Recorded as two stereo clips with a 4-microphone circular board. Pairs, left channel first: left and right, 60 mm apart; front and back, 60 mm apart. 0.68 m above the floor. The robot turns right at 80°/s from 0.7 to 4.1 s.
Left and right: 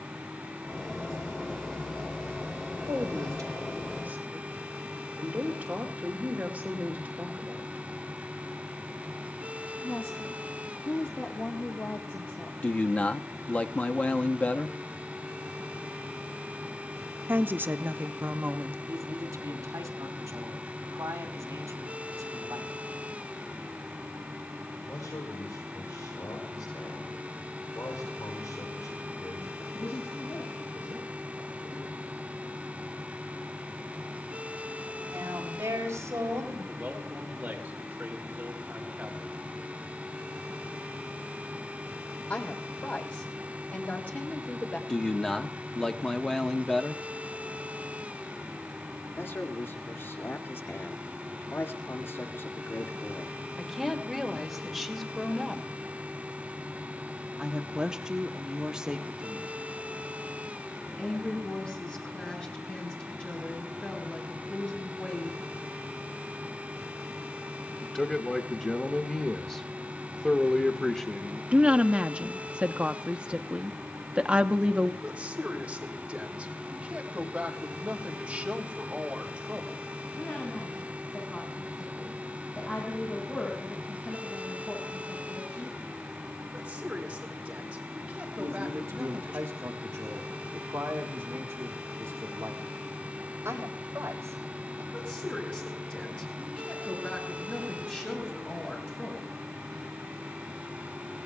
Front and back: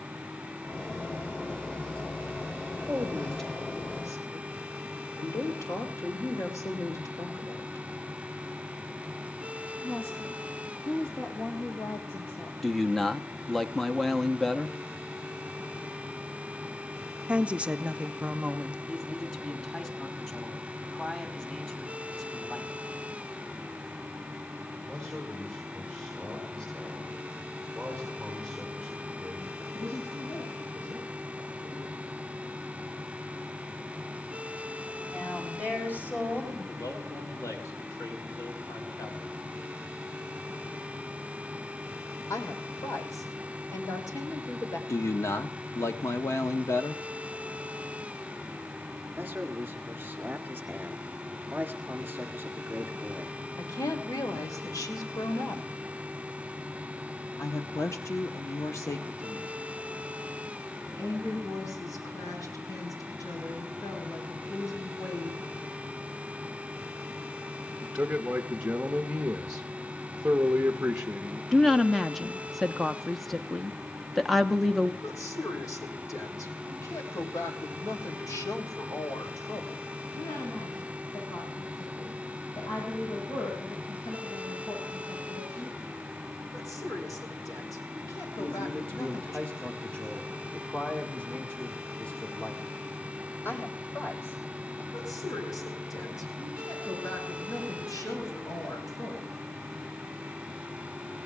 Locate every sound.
2.9 s a woman speaking: 125° right, 3.5 m; by 7.8 s 25° right, 3.5 m
9.8 s a woman speaking: 45° left, 1.2 m
12.6 s a man speaking: 80° left, 0.7 m
17.3 s a woman speaking: 120° right, 0.6 m
18.9 s a man speaking: 85° right, 2.5 m
24.9 s a man speaking: 80° left, 5 m
29.8 s a woman speaking: 45° left, 6 m
35.1 s a woman speaking: 50° right, 5 m
36.7 s a man speaking: 25° right, 4 m
42.3 s a woman speaking: 30° left, 3 m
44.9 s a man speaking: 10° left, 1.1 m
49.1 s a man speaking: 125° left, 1.8 m
53.6 s a woman speaking: straight ahead, 2.5 m
57.4 s a woman speaking: 15° right, 0.9 m
60.9 s a woman speaking: 20° left, 7 m
67.8 s a man speaking: 140° left, 0.9 m
71.5 s a woman speaking: 90° right, 0.5 m
75.0 s a woman speaking: 20° right, 2.5 m
80.1 s a woman speaking: 20° left, 6 m
86.5 s a woman speaking: 20° right, 4 m
88.4 s a man speaking: 65° right, 1.6 m
93.5 s a woman speaking: 50° right, 3.5 m
94.9 s a woman speaking: 15° left, 8 m